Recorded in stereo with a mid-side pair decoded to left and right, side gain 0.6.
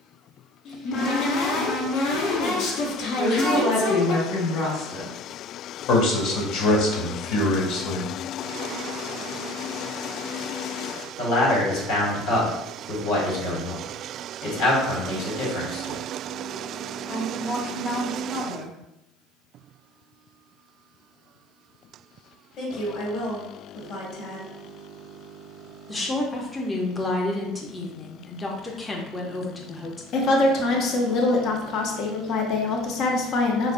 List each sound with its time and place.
0.7 s a cupboard door: 65° left, 0.8 m
3.2 s a woman speaking: 70° left, 1.7 m
5.9 s a man speaking: 65° left, 1.5 m
11.2 s a man speaking: 70° left, 1.5 m
17.1 s a woman speaking: 50° left, 1.3 m
22.6 s a woman speaking: 65° left, 1.6 m
25.9 s a woman speaking: 15° left, 0.6 m
30.1 s a woman speaking: 55° left, 0.7 m